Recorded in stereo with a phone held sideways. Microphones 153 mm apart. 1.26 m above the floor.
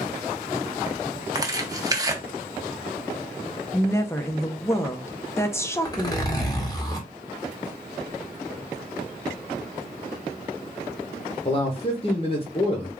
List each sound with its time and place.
1.4 s tearing paper: 20° right (ahead or behind), 0.7 m
3.7 s a woman speaking: 15° left (ahead or behind), 0.7 m
5.8 s a zipper: 25° left (ahead or behind), 1.1 m
11.4 s a man speaking: 40° left (ahead or behind), 0.9 m